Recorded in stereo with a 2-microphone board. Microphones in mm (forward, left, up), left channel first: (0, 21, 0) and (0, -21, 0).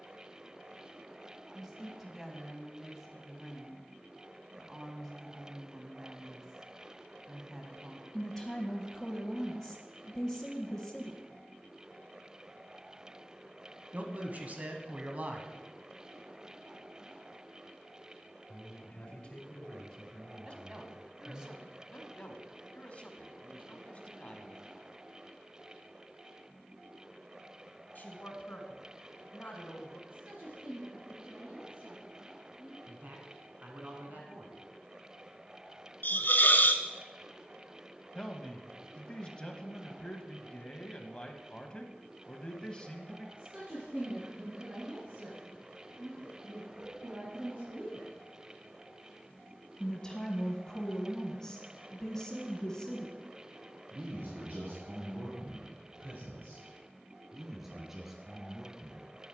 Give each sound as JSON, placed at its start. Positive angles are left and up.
{"t": 1.6, "sound": "a woman speaking", "side_deg": -10, "distance_m": 1.7}
{"t": 8.1, "sound": "a woman speaking", "side_deg": 10, "distance_m": 1.0}
{"t": 13.9, "sound": "a man speaking", "side_deg": -40, "distance_m": 1.3}
{"t": 18.5, "sound": "a man speaking", "side_deg": 25, "distance_m": 1.8}
{"t": 20.4, "sound": "a man speaking", "side_deg": -15, "distance_m": 1.5}
{"t": 21.9, "sound": "a man speaking", "side_deg": 35, "distance_m": 1.2}
{"t": 27.9, "sound": "a woman speaking", "side_deg": 50, "distance_m": 1.7}
{"t": 30.1, "sound": "a woman speaking", "side_deg": -40, "distance_m": 3.5}
{"t": 32.9, "sound": "a man speaking", "side_deg": -50, "distance_m": 2.0}
{"t": 36.0, "sound": "a hiss", "side_deg": 55, "distance_m": 0.7}
{"t": 38.1, "sound": "a man speaking", "side_deg": 25, "distance_m": 1.1}
{"t": 43.4, "sound": "a woman speaking", "side_deg": -35, "distance_m": 2.5}
{"t": 49.8, "sound": "a woman speaking", "side_deg": 15, "distance_m": 1.3}
{"t": 53.9, "sound": "a man speaking", "side_deg": -60, "distance_m": 3.5}
{"t": 57.3, "sound": "a man speaking", "side_deg": -10, "distance_m": 4.0}